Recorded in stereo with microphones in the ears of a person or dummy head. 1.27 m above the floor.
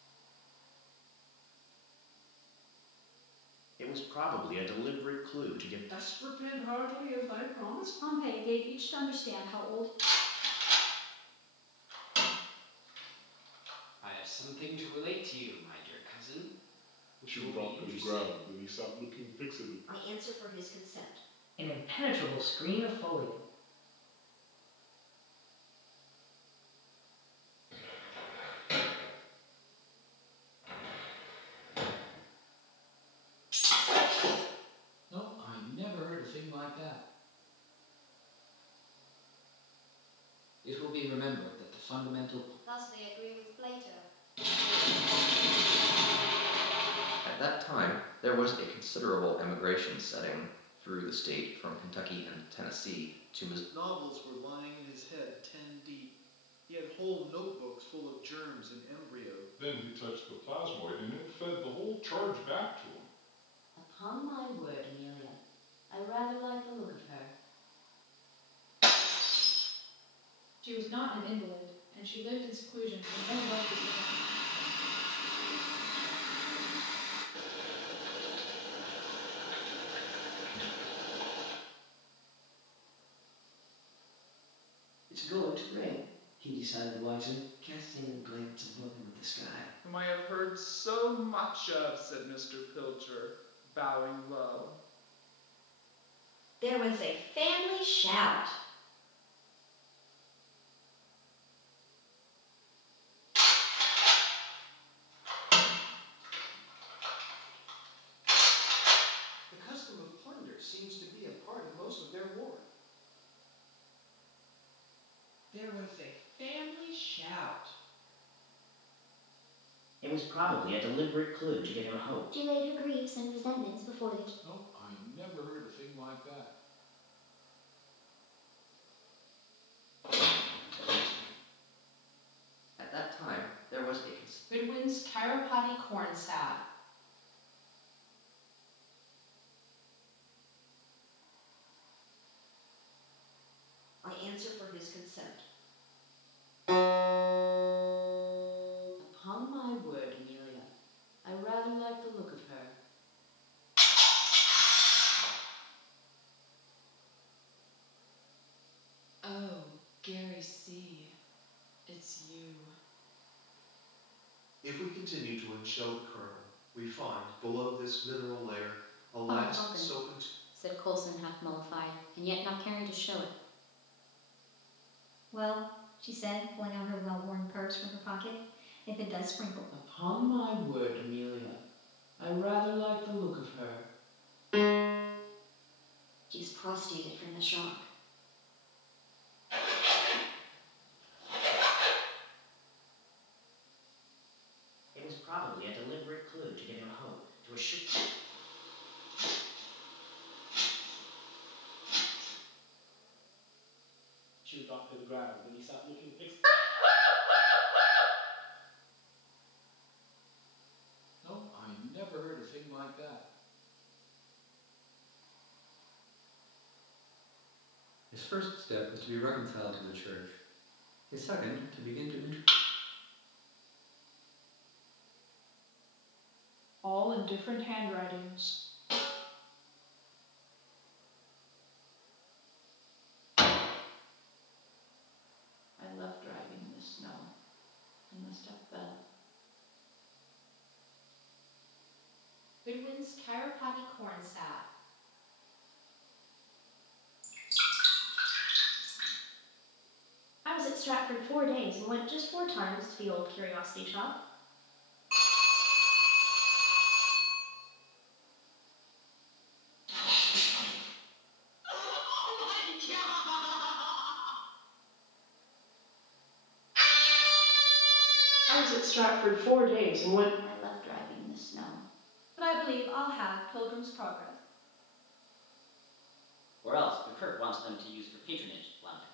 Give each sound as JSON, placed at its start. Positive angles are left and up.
{"t": 3.8, "sound": "a man speaking", "side_deg": 60, "distance_m": 0.7}
{"t": 5.9, "sound": "a woman speaking", "side_deg": -80, "distance_m": 1.0}
{"t": 8.0, "sound": "a woman speaking", "side_deg": 70, "distance_m": 0.5}
{"t": 10.0, "sound": "a rattle", "side_deg": -50, "distance_m": 1.2}
{"t": 14.0, "sound": "a man speaking", "side_deg": -40, "distance_m": 0.9}
{"t": 17.3, "sound": "a man speaking", "side_deg": 5, "distance_m": 0.7}
{"t": 19.9, "sound": "a woman speaking", "side_deg": -50, "distance_m": 1.1}
{"t": 21.6, "sound": "a man speaking", "side_deg": 35, "distance_m": 1.5}
{"t": 27.7, "sound": "a cupboard door", "side_deg": 5, "distance_m": 0.9}
{"t": 33.5, "sound": "breaking glass", "side_deg": -20, "distance_m": 0.6}
{"t": 35.1, "sound": "a man speaking", "side_deg": -40, "distance_m": 1.5}
{"t": 40.6, "sound": "a man speaking", "side_deg": 25, "distance_m": 1.4}
{"t": 42.7, "sound": "a woman speaking", "side_deg": -45, "distance_m": 0.6}
{"t": 44.4, "sound": "dishes clattering", "side_deg": -10, "distance_m": 0.8}
{"t": 47.2, "sound": "a man speaking", "side_deg": 25, "distance_m": 0.7}
{"t": 53.7, "sound": "a man speaking", "side_deg": -75, "distance_m": 0.6}
{"t": 59.6, "sound": "a man speaking", "side_deg": 45, "distance_m": 1.2}
{"t": 63.8, "sound": "a woman speaking", "side_deg": 40, "distance_m": 0.9}
{"t": 68.8, "sound": "breaking glass", "side_deg": -25, "distance_m": 1.9}
{"t": 70.6, "sound": "a woman speaking", "side_deg": -45, "distance_m": 1.4}
{"t": 73.0, "sound": "a running tap", "side_deg": 35, "distance_m": 1.6}
{"t": 77.3, "sound": "boiling", "side_deg": -50, "distance_m": 1.3}
{"t": 80.5, "sound": "a squeak", "side_deg": 0, "distance_m": 1.5}
{"t": 85.1, "sound": "a man speaking", "side_deg": -40, "distance_m": 1.0}
{"t": 89.8, "sound": "a woman speaking", "side_deg": 65, "distance_m": 0.6}
{"t": 96.6, "sound": "a woman speaking", "side_deg": 15, "distance_m": 0.7}
{"t": 103.3, "sound": "a rattle", "side_deg": -35, "distance_m": 0.6}
{"t": 109.5, "sound": "a man speaking", "side_deg": 15, "distance_m": 0.7}
{"t": 115.5, "sound": "a woman speaking", "side_deg": -35, "distance_m": 1.6}
{"t": 120.0, "sound": "a man speaking", "side_deg": -50, "distance_m": 1.1}
{"t": 122.3, "sound": "a woman speaking", "side_deg": 50, "distance_m": 0.8}
{"t": 124.4, "sound": "a man speaking", "side_deg": -5, "distance_m": 0.8}
{"t": 130.0, "sound": "a rattle", "side_deg": 30, "distance_m": 0.7}
{"t": 132.8, "sound": "a man speaking", "side_deg": 20, "distance_m": 0.9}
{"t": 134.5, "sound": "a woman speaking", "side_deg": 15, "distance_m": 1.3}
{"t": 144.0, "sound": "a woman speaking", "side_deg": -45, "distance_m": 0.8}
{"t": 146.7, "sound": "a guitar", "side_deg": -35, "distance_m": 1.5}
{"t": 149.0, "sound": "a woman speaking", "side_deg": 60, "distance_m": 0.8}
{"t": 153.8, "sound": "a camera shutter", "side_deg": 40, "distance_m": 1.1}
{"t": 159.2, "sound": "a woman speaking", "side_deg": 0, "distance_m": 0.8}
{"t": 164.6, "sound": "a man speaking", "side_deg": -20, "distance_m": 1.1}
{"t": 169.3, "sound": "a woman speaking", "side_deg": 70, "distance_m": 0.6}
{"t": 175.3, "sound": "a woman speaking", "side_deg": 0, "distance_m": 0.8}
{"t": 179.7, "sound": "a woman speaking", "side_deg": -45, "distance_m": 0.7}
{"t": 184.5, "sound": "a piano", "side_deg": -10, "distance_m": 0.7}
{"t": 186.3, "sound": "a woman speaking", "side_deg": 25, "distance_m": 1.0}
{"t": 189.5, "sound": "a zipper", "side_deg": -30, "distance_m": 1.8}
{"t": 194.9, "sound": "a man speaking", "side_deg": -25, "distance_m": 1.3}
{"t": 197.9, "sound": "chopping", "side_deg": -30, "distance_m": 1.6}
{"t": 204.4, "sound": "a man speaking", "side_deg": -30, "distance_m": 0.9}
{"t": 206.4, "sound": "a scream", "side_deg": -50, "distance_m": 0.9}
{"t": 211.2, "sound": "a man speaking", "side_deg": 55, "distance_m": 1.1}
{"t": 218.1, "sound": "a man speaking", "side_deg": -80, "distance_m": 0.8}
{"t": 222.5, "sound": "a thud", "side_deg": -5, "distance_m": 1.5}
{"t": 226.8, "sound": "a woman speaking", "side_deg": -15, "distance_m": 0.5}
{"t": 228.9, "sound": "a snare drum", "side_deg": 30, "distance_m": 1.6}
{"t": 233.4, "sound": "a door slam", "side_deg": 50, "distance_m": 1.2}
{"t": 235.8, "sound": "a woman speaking", "side_deg": 20, "distance_m": 1.0}
{"t": 242.7, "sound": "a woman speaking", "side_deg": -50, "distance_m": 1.1}
{"t": 247.2, "sound": "dripping", "side_deg": -20, "distance_m": 1.2}
{"t": 250.4, "sound": "a woman speaking", "side_deg": 5, "distance_m": 0.8}
{"t": 255.1, "sound": "a phone ringing", "side_deg": -40, "distance_m": 0.7}
{"t": 259.9, "sound": "a sneeze", "side_deg": -30, "distance_m": 1.5}
{"t": 261.6, "sound": "laughter", "side_deg": 30, "distance_m": 1.0}
{"t": 266.8, "sound": "a scream", "side_deg": -50, "distance_m": 1.2}
{"t": 268.5, "sound": "a woman speaking", "side_deg": -40, "distance_m": 0.8}
{"t": 270.4, "sound": "a woman speaking", "side_deg": 55, "distance_m": 0.7}
{"t": 272.4, "sound": "a woman speaking", "side_deg": 10, "distance_m": 0.7}
{"t": 276.6, "sound": "a man speaking", "side_deg": 30, "distance_m": 0.8}